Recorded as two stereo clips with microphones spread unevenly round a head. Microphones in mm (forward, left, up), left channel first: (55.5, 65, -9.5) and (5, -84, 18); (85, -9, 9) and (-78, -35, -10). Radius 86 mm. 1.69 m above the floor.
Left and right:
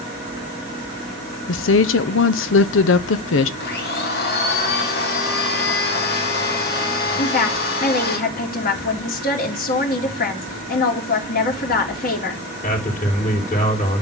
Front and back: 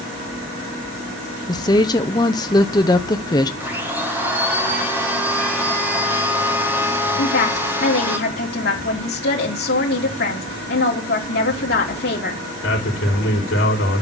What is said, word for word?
The sage at once lifted up the fish. In fact, my lady had picked him up when he stood in sore need of friends, and Oglethorpe never forgot a favor. Atherton leaned out on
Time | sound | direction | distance
1.5 | a woman speaking | 75° left | 0.7 m
3.6 | a blender | 110° left | 2.0 m
7.2 | a woman speaking | 40° left | 3.5 m
12.6 | a man speaking | 30° left | 4 m